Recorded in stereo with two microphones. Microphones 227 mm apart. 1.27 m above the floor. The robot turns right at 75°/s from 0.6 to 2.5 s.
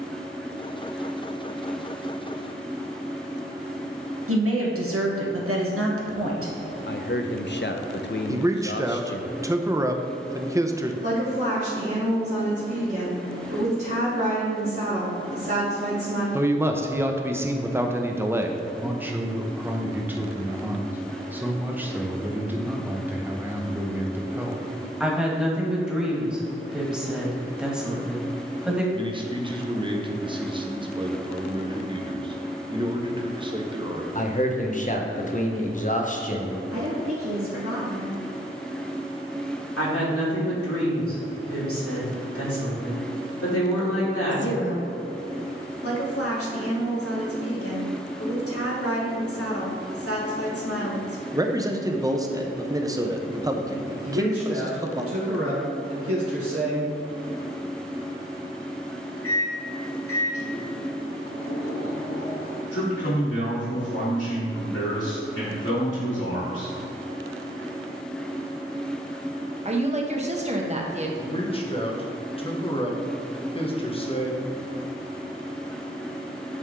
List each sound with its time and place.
4.3 s a woman speaking: 75° right (ahead or behind), 1.2 m
6.9 s a man speaking: 50° left (ahead or behind), 0.6 m
8.3 s a man speaking: 15° right (ahead or behind), 0.5 m
11.0 s a woman speaking: 40° right (ahead or behind), 1.5 m
16.3 s a man speaking: 10° right (ahead or behind), 0.6 m
18.8 s a man speaking: 10° right (ahead or behind), 0.8 m
25.0 s a woman speaking: 5° right (ahead or behind), 1.3 m
28.9 s a man speaking: 20° right (ahead or behind), 0.7 m
34.1 s a man speaking: 35° left (ahead or behind), 0.8 m
36.7 s a woman speaking: 70° right (ahead or behind), 1.8 m
39.8 s a woman speaking: 85° left, 2 m
44.3 s a woman speaking: 55° left (ahead or behind), 0.8 m
45.8 s a woman speaking: 80° left, 1.6 m
51.3 s a man speaking: 15° right (ahead or behind), 0.6 m
54.0 s a man speaking: 75° right (ahead or behind), 2 m
59.2 s a microwave: 80° left, 1.4 m
62.7 s a man speaking: 85° left, 1.8 m
69.7 s a woman speaking: 30° right (ahead or behind), 0.9 m
71.2 s a man speaking: 25° left (ahead or behind), 0.9 m